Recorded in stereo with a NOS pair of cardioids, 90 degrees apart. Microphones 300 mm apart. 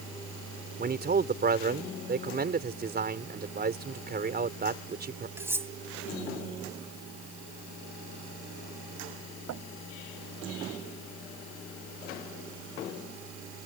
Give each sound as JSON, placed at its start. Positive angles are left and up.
{"t": 0.8, "sound": "a man speaking", "azimuth_deg": -30}
{"t": 5.4, "sound": "cutlery clinking", "azimuth_deg": -10}
{"t": 9.5, "sound": "knocking", "azimuth_deg": -65}